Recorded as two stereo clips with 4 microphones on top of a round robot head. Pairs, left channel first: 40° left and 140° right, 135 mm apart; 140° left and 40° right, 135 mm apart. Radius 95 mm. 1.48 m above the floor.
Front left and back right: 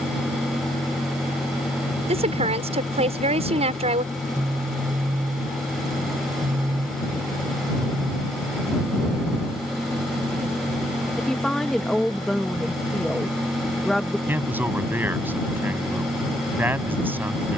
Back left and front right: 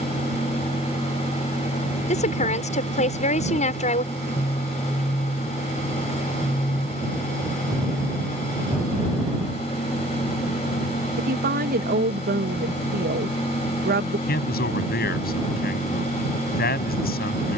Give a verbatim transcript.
This occurrence took place very soon after I... If you find an old bone in the field, rub the... Camp is over there, so that is the sun.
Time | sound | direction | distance
2.1 | a woman speaking | 175° left | ?
4.1 | a phone buzzing | 165° right | ?
11.2 | a woman speaking | 45° right | ?
14.3 | a man speaking | 145° left | ?